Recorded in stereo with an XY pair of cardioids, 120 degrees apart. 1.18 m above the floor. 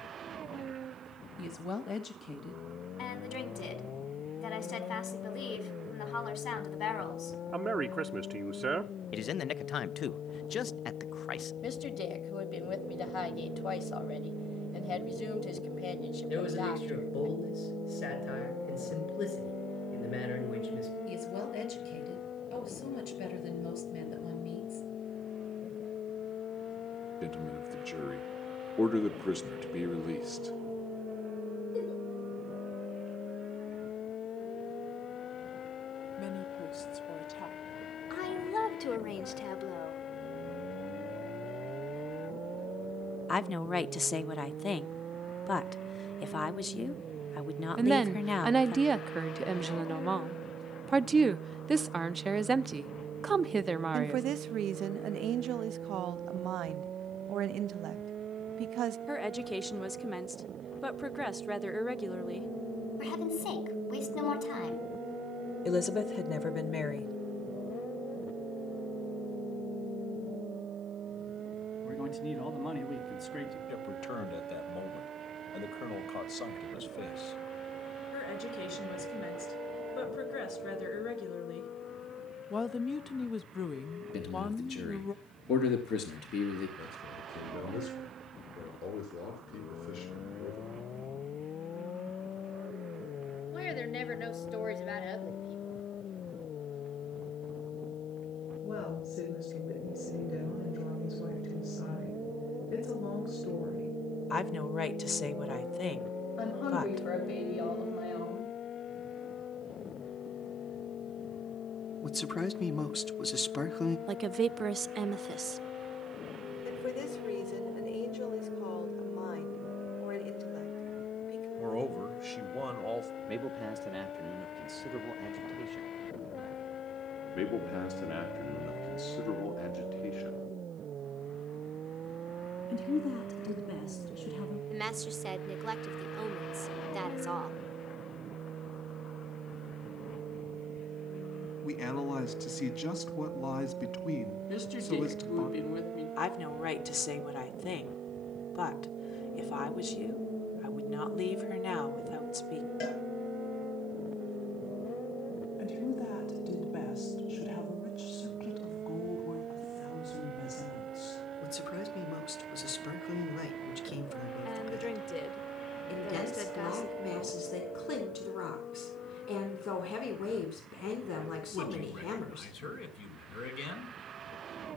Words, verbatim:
He is well educated. And the drink did. That I steadfastly believe from the hollow sound of the barrels. A Merry Christmas to you, sir. It is in the nick of time, too. Just at the crisis. Mister Dick, who had been with me to Highgate twice already, and had resumed his companionship. There was a mixture of boldness, satire, and simplicity in the manner in which Miss He is well educated. Oh, so much better than most men that one meets. Gentlemen of the jury, order the prisoner to be released. Many posts were attacked. I love to arrange tableaux. I've no right to say what I think, but if I was you, I would not and leave then, her now. An idea occurred to M. Gillenormand. Pardieu, this armchair is empty. Come hither, Marius. And for this reason, an angel is called a mind, or an intellect, because her education was commenced, but progressed rather irregularly. For heaven's sake, waste no more time. Elizabeth had never been married. We're going to need all the money we can scrape. Ship returned at that moment, and the colonel caught sight of his face. Her education was commenced, but progressed rather irregularly. While the mutiny was brewing, Gentlemen of the jury, order the prisoner to be released. Now this one, but always love to keep a fish in the river. Why are there never no stories about ugly people? Well, said Mister Whitney, sitting down and drawing his wife to his side, it's a long story. I've no right to say what I think. I'm hungry but... for a baby all of my own. What surprised me most was a sparkling... like a vaporous amethyst. And for this reason, an angel is called a mind, or an intellect. Because... Moreover, she won all... Mabel passed an afternoon of considerable agitation. Mabel passed an afternoon of considerable agitation. And who that did the best should have a... The master said neglect of the omens, that is all. We analyzed to see just what lies between. Mister So Dick, who had been with me. I've no right to say what I think, but if I was you, I would not leave her now without speaking. And who that did best should have a rich circlet of gold worth a thousand bezels. What surprised me most was a sparkling light which came from above. And the, the drink did. In dense black masses that cling to the rocks. And though heavy waves banged them like so Would many hammers. Would you recognize her if you met her again?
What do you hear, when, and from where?
1.4 s a woman speaking: 45° left, 1.7 m
3.0 s a woman speaking: 70° left, 4 m
7.5 s a man speaking: 30° right, 0.8 m
9.1 s a man speaking: 50° left, 0.5 m
11.6 s a woman speaking: 55° left, 2 m
16.3 s a man speaking: 70° left, 5 m
21.1 s a woman speaking: 70° left, 6 m
27.2 s a man speaking: 15° left, 0.8 m
31.7 s a giggle: 70° left, 7 m
36.2 s a woman speaking: 60° left, 1.4 m
38.1 s a woman speaking: 60° left, 1.9 m
43.3 s a woman speaking: 30° left, 0.8 m
47.8 s a woman speaking: 30° right, 0.6 m
53.9 s a woman speaking: 65° right, 0.6 m
59.1 s a woman speaking: 5° left, 0.8 m
63.0 s a woman speaking: 70° left, 4 m
65.7 s a woman speaking: 40° left, 1.3 m
71.8 s a man speaking: 35° left, 1.4 m
73.7 s a man speaking: 60° left, 2 m
78.1 s a woman speaking: 70° left, 5.5 m
82.5 s a woman speaking: 35° left, 0.6 m
84.1 s a man speaking: 60° left, 3.5 m
86.8 s a man speaking: 65° left, 4.5 m
93.5 s a woman speaking: 60° left, 3 m
98.6 s a woman speaking: 70° left, 5 m
104.3 s a woman speaking: 40° left, 1.3 m
106.4 s a woman speaking: 70° left, 3.5 m
112.0 s a man speaking: 25° left, 0.9 m
114.1 s a woman speaking: 40° right, 0.5 m
116.7 s a woman speaking: 70° left, 2.5 m
121.6 s a man speaking: 5° left, 1.0 m
123.3 s a man speaking: 15° right, 0.6 m
127.3 s a man speaking: 65° left, 1.7 m
132.7 s a woman speaking: 55° left, 2.5 m
134.7 s a woman speaking: 20° right, 0.9 m
141.6 s a man speaking: 50° left, 2.0 m
144.5 s a woman speaking: 65° left, 3.5 m
146.2 s a woman speaking: 60° left, 1.8 m
152.8 s a cowbell: 70° left, 6 m
155.6 s a woman speaking: 65° left, 3 m
161.4 s a man speaking: 65° left, 3.5 m
164.4 s a woman speaking: 40° left, 1.2 m
165.9 s a woman speaking: 70° left, 4.5 m
171.5 s a man speaking: 65° left, 4 m